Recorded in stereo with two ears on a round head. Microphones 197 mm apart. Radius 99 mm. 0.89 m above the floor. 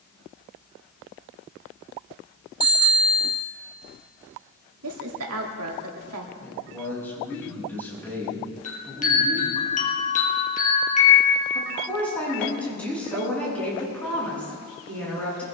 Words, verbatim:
This is the outgrowth of the family. Well, it's we who disobeyed, but we agreed. Of course I meant to do so when I gave the promise, he interrupted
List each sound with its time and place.
2.6 s a bicycle bell: 5° right (ahead or behind), 3 m
4.8 s a woman speaking: 70° right (ahead or behind), 2 m
6.4 s a man speaking: 10° left (ahead or behind), 6 m
8.6 s a chime: 35° left (ahead or behind), 4 m
11.6 s a woman speaking: 5° left (ahead or behind), 7.5 m